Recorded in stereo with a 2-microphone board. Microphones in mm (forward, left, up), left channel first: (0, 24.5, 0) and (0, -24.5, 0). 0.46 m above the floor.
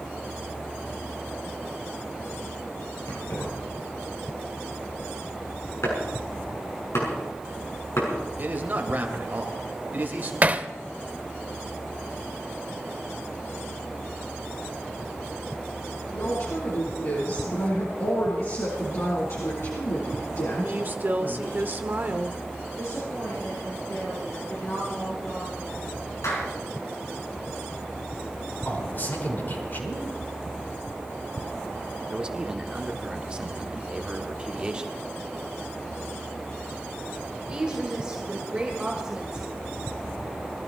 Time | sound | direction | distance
3.1 | keys jangling | 65° left (ahead or behind) | 8 m
5.8 | chopping | 70° left (ahead or behind) | 6.5 m
8.4 | a man speaking | 35° right (ahead or behind) | 2 m
10.4 | hammering | 30° right (ahead or behind) | 0.7 m
16.1 | a woman speaking | 65° left (ahead or behind) | 4.5 m
20.6 | a woman speaking | 40° right (ahead or behind) | 1.2 m
22.8 | a woman speaking | 65° left (ahead or behind) | 8.5 m
26.2 | a clap | 80° left | 4 m
28.6 | a man speaking | 45° left (ahead or behind) | 5.5 m
32.1 | a man speaking | 20° right (ahead or behind) | 1.3 m
37.5 | a woman speaking | 20° right (ahead or behind) | 2 m